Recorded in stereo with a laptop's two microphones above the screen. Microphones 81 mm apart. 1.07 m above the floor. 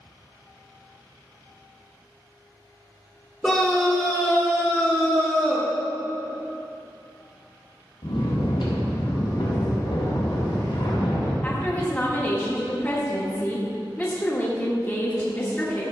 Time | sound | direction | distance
3.4 | a scream | 5° right (ahead or behind) | 3 m
8.0 | snoring | 75° left (ahead or behind) | 4 m
11.4 | a woman speaking | 25° left (ahead or behind) | 1.3 m